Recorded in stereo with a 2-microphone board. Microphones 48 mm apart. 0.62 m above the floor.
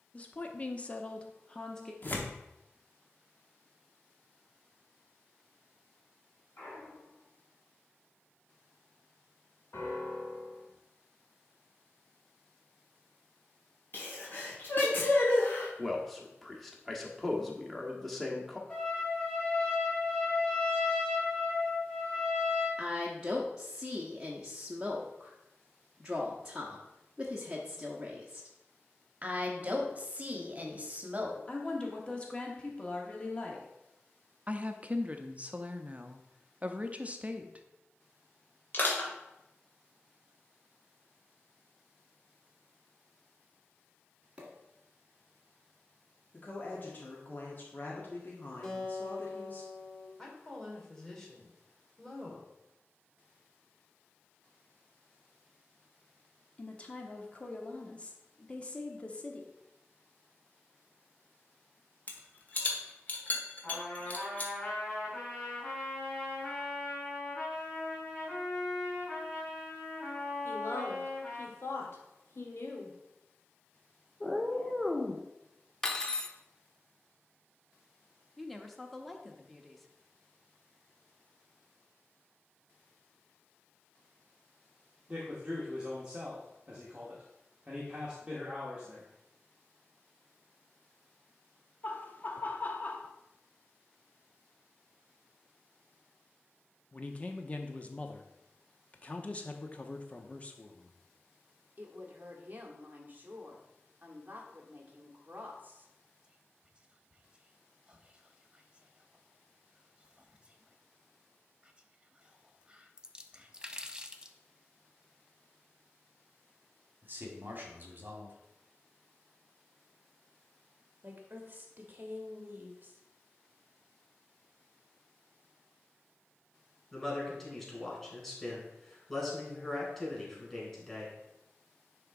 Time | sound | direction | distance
0.1 | a woman speaking | 30° left (ahead or behind) | 0.8 m
2.0 | tearing paper | 45° left (ahead or behind) | 1.1 m
6.6 | a clunk | 55° left (ahead or behind) | 3.5 m
9.7 | a piano | 65° left (ahead or behind) | 2.5 m
13.9 | a sneeze | 50° left (ahead or behind) | 1.3 m
15.8 | a man speaking | 5° left (ahead or behind) | 1.3 m
18.7 | a trumpet | 20° left (ahead or behind) | 3 m
22.8 | a woman speaking | 15° right (ahead or behind) | 0.9 m
29.2 | a woman speaking | 30° right (ahead or behind) | 1.2 m
31.5 | a woman speaking | 25° left (ahead or behind) | 1.4 m
34.5 | a woman speaking | 30° right (ahead or behind) | 0.6 m
38.7 | crushing | 45° left (ahead or behind) | 2.0 m
44.4 | a pop | 30° right (ahead or behind) | 1.5 m
46.3 | a woman speaking | 40° left (ahead or behind) | 1.5 m
48.6 | a guitar | 15° left (ahead or behind) | 1.6 m
50.2 | a woman speaking | 10° left (ahead or behind) | 2 m
56.6 | a woman speaking | 25° left (ahead or behind) | 1.1 m
62.1 | a rattle | 35° left (ahead or behind) | 1.2 m
63.6 | a trumpet | 30° left (ahead or behind) | 4 m
70.5 | a woman speaking | 65° left (ahead or behind) | 1.6 m
74.2 | a cat meowing | 5° right (ahead or behind) | 0.8 m
75.8 | cutlery clinking | 10° left (ahead or behind) | 0.8 m
78.4 | a woman speaking | 5° left (ahead or behind) | 0.9 m
85.1 | a man speaking | 20° right (ahead or behind) | 1.2 m
91.8 | laughter | 35° left (ahead or behind) | 0.7 m
96.9 | a man speaking | 30° left (ahead or behind) | 0.7 m
101.8 | a woman speaking | 35° right (ahead or behind) | 1.4 m
106.2 | whispering | 20° right (ahead or behind) | 0.8 m
113.0 | a splash | 20° right (ahead or behind) | 0.5 m
117.0 | a man speaking | 45° right (ahead or behind) | 1.7 m
121.0 | a woman speaking | 35° right (ahead or behind) | 1.0 m
126.9 | a man speaking | 10° left (ahead or behind) | 3.5 m